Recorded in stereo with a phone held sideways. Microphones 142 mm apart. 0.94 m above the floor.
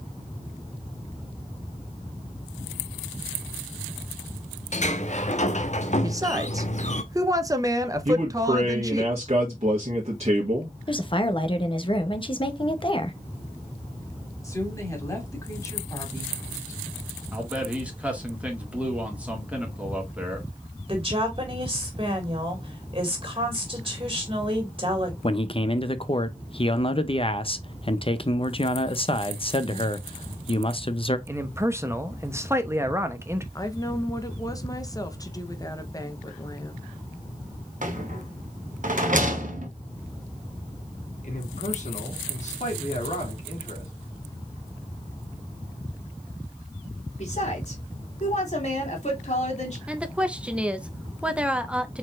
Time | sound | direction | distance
4.7 | a sliding door | 55° left (ahead or behind) | 0.7 m
6.0 | a woman speaking | 25° right (ahead or behind) | 0.8 m
8.1 | a man speaking | 50° right (ahead or behind) | 1.2 m
10.9 | a woman speaking | 35° left (ahead or behind) | 0.8 m
14.4 | a woman speaking | 20° left (ahead or behind) | 2.5 m
17.3 | a man speaking | 10° right (ahead or behind) | 1.7 m
20.9 | a woman speaking | 40° right (ahead or behind) | 2 m
25.2 | a man speaking | 40° left (ahead or behind) | 0.6 m
31.3 | a man speaking | 20° right (ahead or behind) | 0.8 m
33.5 | a woman speaking | 25° left (ahead or behind) | 0.8 m
37.8 | a rattle | 65° right (ahead or behind) | 1.1 m
41.2 | a man speaking | 55° left (ahead or behind) | 2 m
47.2 | a woman speaking | 50° left (ahead or behind) | 2.5 m
49.9 | a woman speaking | 10° right (ahead or behind) | 0.7 m